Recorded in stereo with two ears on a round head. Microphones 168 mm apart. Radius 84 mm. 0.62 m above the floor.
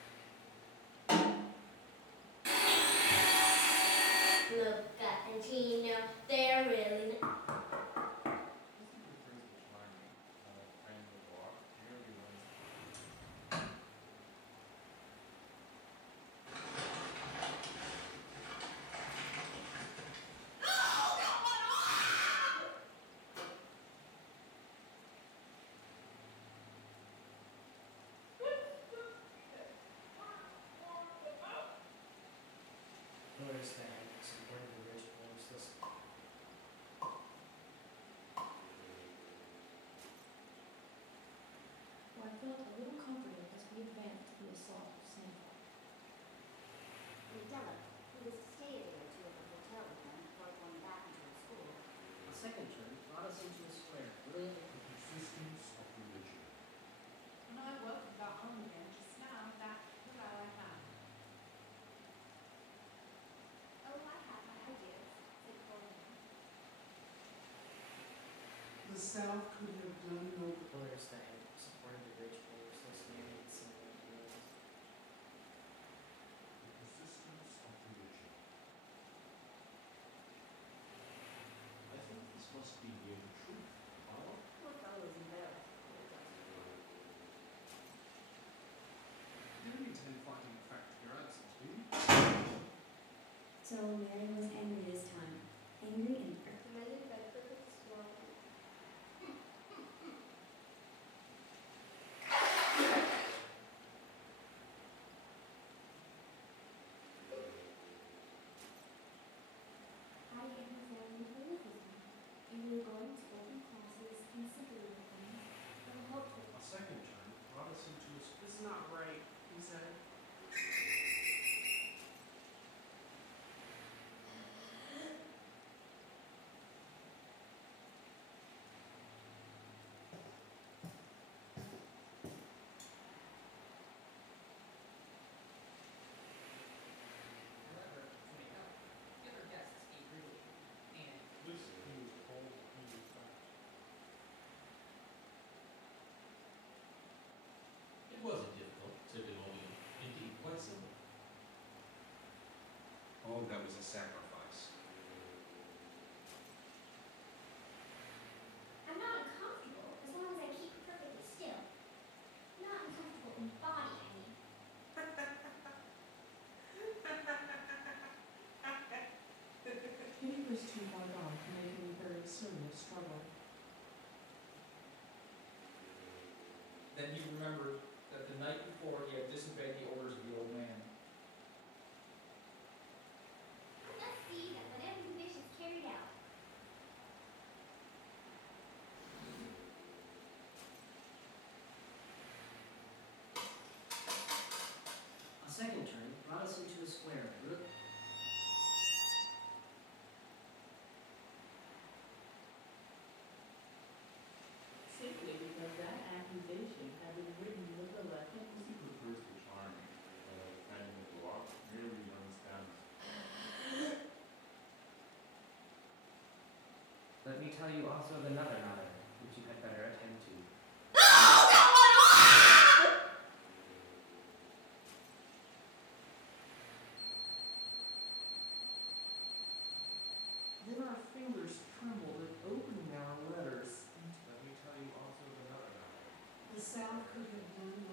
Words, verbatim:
Look at and Tino, they're really nice. Notice that it's important to rich boys this. Well, I felt a little comforted as we advanced the assault of Sandford. Adela, who was to stay a day or two at the hotel with them before going back into the school. The second turn brought us into a square, brilliant with the persistence of religion. When I woke and got home again just now, that was all I had. Oh, I have my ideas, said Coleman. The South could have done no players that had supported the rich boys, thus nearly similar to those. The persistence of religion. I think this must be near the truth, Paula. Poor fellow is embarrassed. You don't intend finding the fact of your answers, do you? So Mary was angry this time. Angry and recommended by perfect swallow. I am family for living, and we were going to open classes and simply with them, and hopefully. A second turn brought us into a. This is not right, he said. This is called the fact. It wasn't difficult, said Demolian. Indeed, quite simple. Oh, that was a sacrifice. I'm not uncomfortable as long as I keep perfectly still. Not uncomfortable in body, I mean. He was too far gone to make any very serious struggle. Then he remembered that the night before he had disobeyed the orders of the old man. I must see that whatever the wish is carried out. A second turn brought us into a square. Simply because that accusation had been written with the left hand. He prefers the charming, uh, friend of the law, merely understands. Let me tell you also of another matter, which you had better attend to. Then our fingers trembled at opening our letters. Let me tell you also of another matter. The South could have done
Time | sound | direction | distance
1.1 | a snare drum | 10° right (ahead or behind) | 1.3 m
2.5 | a blender | 55° right (ahead or behind) | 1.1 m
4.5 | singing | 30° left (ahead or behind) | 1.9 m
7.2 | knocking | 30° left (ahead or behind) | 0.7 m
8.7 | a man speaking | 25° left (ahead or behind) | 1.7 m
12.6 | a sliding door | 20° left (ahead or behind) | 1.0 m
16.5 | crumpling | 10° right (ahead or behind) | 1.1 m
20.6 | a scream | 50° right (ahead or behind) | 1.2 m
23.3 | a microwave | 20° left (ahead or behind) | 0.5 m
28.4 | a shout | 5° right (ahead or behind) | 1.3 m
33.4 | a man speaking | 50° right (ahead or behind) | 1.2 m
35.8 | a pop | 5° left (ahead or behind) | 1.5 m
42.2 | a woman speaking | 25° right (ahead or behind) | 0.6 m
47.3 | a woman speaking | 20° left (ahead or behind) | 0.6 m
52.2 | a man speaking | 20° left (ahead or behind) | 1.3 m
54.7 | a man speaking | 5° right (ahead or behind) | 1.0 m
57.5 | a woman speaking | 30° left (ahead or behind) | 0.8 m
63.8 | a woman speaking | 35° left (ahead or behind) | 0.6 m
68.8 | a woman speaking | 25° right (ahead or behind) | 1.7 m
70.7 | a man speaking | 10° right (ahead or behind) | 0.6 m
76.6 | a man speaking | 20° left (ahead or behind) | 1.8 m
81.9 | a man speaking | 25° left (ahead or behind) | 1.5 m
84.5 | a woman speaking | 10° left (ahead or behind) | 0.7 m
89.6 | a man speaking | 20° left (ahead or behind) | 0.6 m
91.9 | a door slam | 30° right (ahead or behind) | 0.8 m
93.6 | a woman speaking | 40° left (ahead or behind) | 0.7 m
96.6 | a woman speaking | 15° left (ahead or behind) | 0.8 m
99.2 | laughter | 50° left (ahead or behind) | 1.2 m
102.2 | a splash | 50° left (ahead or behind) | 1.1 m
107.3 | a cowbell | 5° left (ahead or behind) | 0.7 m
110.3 | a woman speaking | 30° right (ahead or behind) | 0.7 m
116.5 | a man speaking | 10° left (ahead or behind) | 1.2 m
118.4 | a woman speaking | 10° right (ahead or behind) | 0.6 m
120.4 | a bird | 25° right (ahead or behind) | 0.9 m
124.2 | breathing | 20° left (ahead or behind) | 1.4 m
130.1 | footsteps | 50° left (ahead or behind) | 0.9 m
132.8 | chewing | 35° left (ahead or behind) | 1.7 m
137.6 | a man speaking | 40° right (ahead or behind) | 1.7 m
141.4 | a man speaking | 25° left (ahead or behind) | 0.6 m
148.1 | a man speaking | 30° left (ahead or behind) | 1.7 m
153.2 | a man speaking | 5° left (ahead or behind) | 0.9 m
158.9 | a woman speaking | 35° left (ahead or behind) | 1.5 m
165.0 | laughter | 20° left (ahead or behind) | 1.0 m
170.2 | a woman speaking | 5° left (ahead or behind) | 1.3 m
176.9 | a man speaking | 35° right (ahead or behind) | 1.5 m
183.8 | a woman speaking | 30° right (ahead or behind) | 1.0 m
188.9 | a drawer | 55° left (ahead or behind) | 1.1 m
193.3 | a dropped coin | 5° left (ahead or behind) | 1.2 m
195.4 | a man speaking | 55° left (ahead or behind) | 0.9 m
197.6 | a violin | 50° right (ahead or behind) | 0.7 m
204.9 | a woman speaking | 30° left (ahead or behind) | 1.2 m
208.5 | a man speaking | 15° left (ahead or behind) | 1.2 m
213.0 | breathing | 60° right (ahead or behind) | 1.0 m
217.2 | a man speaking | 20° right (ahead or behind) | 0.5 m
220.9 | a scream | 25° right (ahead or behind) | 0.5 m
227.0 | an alarm clock | 25° left (ahead or behind) | 1.6 m
230.6 | a woman speaking | 15° right (ahead or behind) | 0.6 m
234.3 | a man speaking | 20° right (ahead or behind) | 0.7 m
236.5 | a woman speaking | 5° left (ahead or behind) | 1.4 m